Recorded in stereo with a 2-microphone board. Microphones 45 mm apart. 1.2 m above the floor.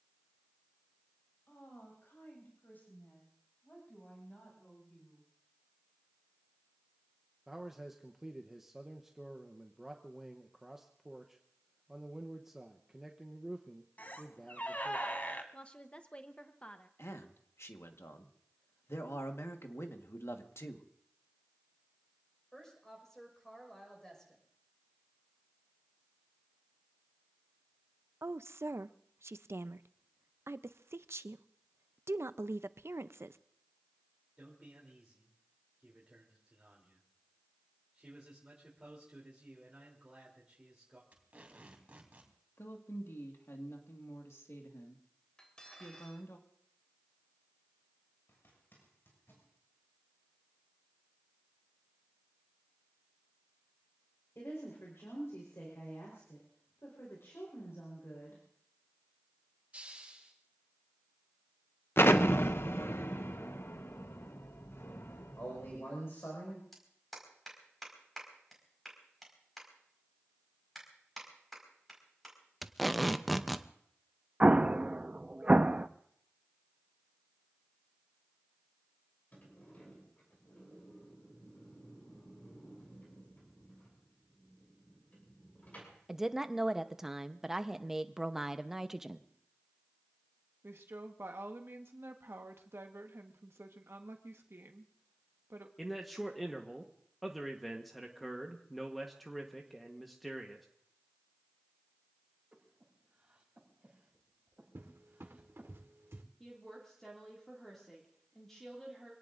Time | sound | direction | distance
1.5 | a woman speaking | 60° left (ahead or behind) | 6 m
7.5 | a man speaking | 10° right (ahead or behind) | 0.9 m
14.0 | a squeak | 45° left (ahead or behind) | 1.4 m
15.5 | a woman speaking | 25° left (ahead or behind) | 0.9 m
17.0 | a man speaking | 75° left (ahead or behind) | 1.4 m
22.5 | a woman speaking | 10° left (ahead or behind) | 5 m
28.2 | a woman speaking | 75° right (ahead or behind) | 0.6 m
34.4 | a man speaking | 20° right (ahead or behind) | 3.5 m
41.1 | tape being pulled | 30° right (ahead or behind) | 3 m
42.6 | a woman speaking | 80° left | 1.8 m
45.4 | cutlery clinking | 20° left (ahead or behind) | 2.5 m
48.3 | a zipper | 55° left (ahead or behind) | 7 m
54.4 | a woman speaking | 75° left (ahead or behind) | 4 m
59.7 | a hiss | 30° right (ahead or behind) | 6 m
62.0 | an explosion | 60° left (ahead or behind) | 0.6 m
65.4 | a man speaking | 65° left (ahead or behind) | 5 m
66.7 | a clap | centre (ahead or behind) | 5 m
72.6 | tape being pulled | centre (ahead or behind) | 0.6 m
74.4 | an explosion | 25° right (ahead or behind) | 0.6 m
79.3 | a sliding door | 40° left (ahead or behind) | 7 m
86.1 | a woman speaking | 10° right (ahead or behind) | 0.8 m
90.6 | a woman speaking | 65° right (ahead or behind) | 1.4 m
95.8 | a man speaking | centre (ahead or behind) | 1.2 m
102.5 | breathing | 25° right (ahead or behind) | 3 m
104.8 | a cupboard door | 65° right (ahead or behind) | 1.5 m
106.4 | a woman speaking | 10° left (ahead or behind) | 2.5 m